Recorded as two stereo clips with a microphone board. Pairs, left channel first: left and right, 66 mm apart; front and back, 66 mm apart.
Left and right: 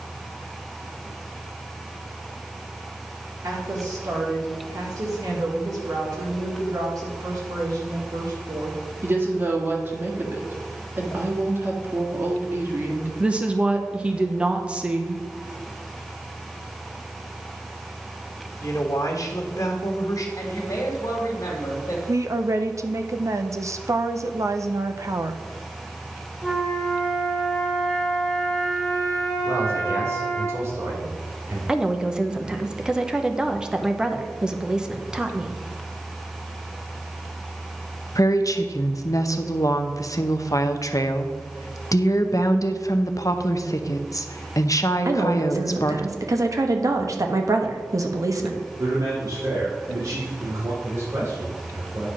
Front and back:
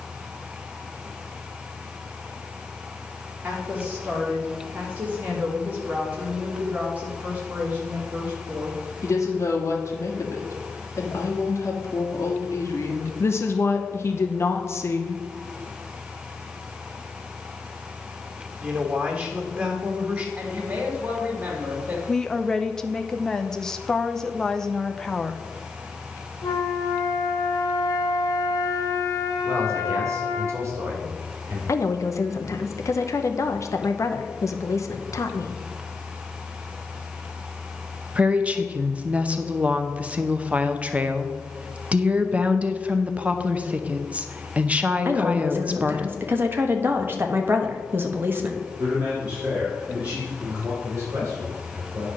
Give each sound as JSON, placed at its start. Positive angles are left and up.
{"t": 3.4, "sound": "a woman speaking", "azimuth_deg": -115, "distance_m": 3.0}
{"t": 9.0, "sound": "a woman speaking", "azimuth_deg": -35, "distance_m": 2.0}
{"t": 13.2, "sound": "a woman speaking", "azimuth_deg": -25, "distance_m": 0.9}
{"t": 18.6, "sound": "a man speaking", "azimuth_deg": 115, "distance_m": 1.9}
{"t": 20.4, "sound": "a woman speaking", "azimuth_deg": 120, "distance_m": 2.0}
{"t": 22.1, "sound": "a woman speaking", "azimuth_deg": -80, "distance_m": 0.7}
{"t": 26.4, "sound": "a flute", "azimuth_deg": 5, "distance_m": 2.5}
{"t": 29.4, "sound": "a man speaking", "azimuth_deg": -135, "distance_m": 3.0}
{"t": 31.7, "sound": "a woman speaking", "azimuth_deg": -15, "distance_m": 0.9}
{"t": 38.1, "sound": "a woman speaking", "azimuth_deg": 115, "distance_m": 0.8}
{"t": 45.0, "sound": "a woman speaking", "azimuth_deg": -120, "distance_m": 1.1}
{"t": 48.8, "sound": "a man speaking", "azimuth_deg": -110, "distance_m": 2.5}
{"t": 50.8, "sound": "a man speaking", "azimuth_deg": -125, "distance_m": 4.0}